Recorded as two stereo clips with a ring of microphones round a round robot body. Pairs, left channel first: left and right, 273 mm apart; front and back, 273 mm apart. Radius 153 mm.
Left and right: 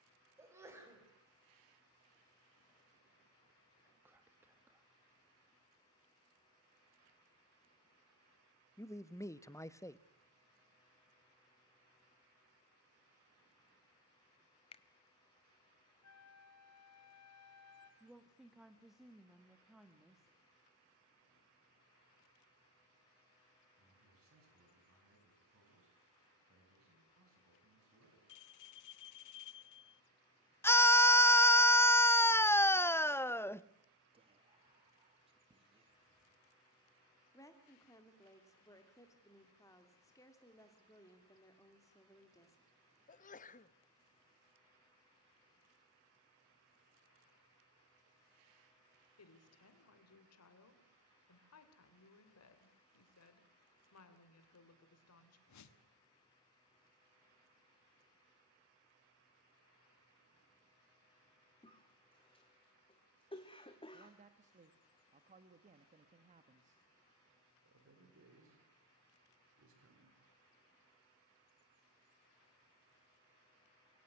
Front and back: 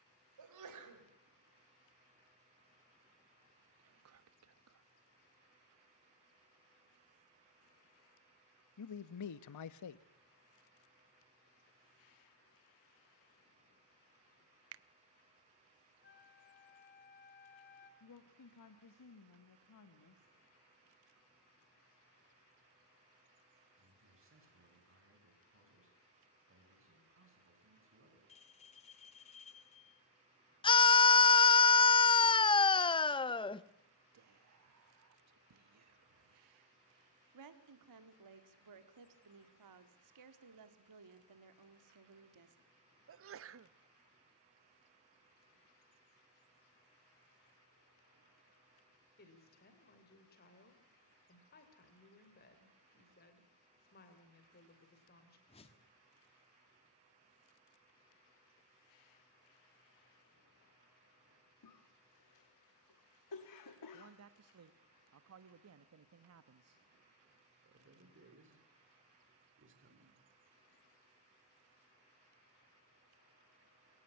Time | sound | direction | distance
0.4 | a sneeze | 170° right | 4 m
3.8 | whispering | 170° right | 1.7 m
8.8 | a man speaking | 10° left | 0.8 m
14.7 | a finger snap | 155° left | 0.6 m
16.0 | a flute | 60° left | 2.5 m
18.0 | a woman speaking | straight ahead | 1.6 m
23.8 | a man speaking | 140° right | 6 m
28.3 | a bell | 70° left | 0.7 m
30.6 | a scream | 25° left | 0.7 m
34.1 | whispering | 160° right | 1.1 m
37.3 | a woman speaking | 170° left | 2.0 m
43.1 | a sneeze | 150° left | 0.8 m
49.2 | a woman speaking | 60° left | 3 m
55.5 | a whoosh | 70° left | 1.3 m
61.6 | a cough | 20° left | 1.9 m
63.9 | a man speaking | 155° right | 1.1 m
67.6 | a man speaking | 135° right | 3.5 m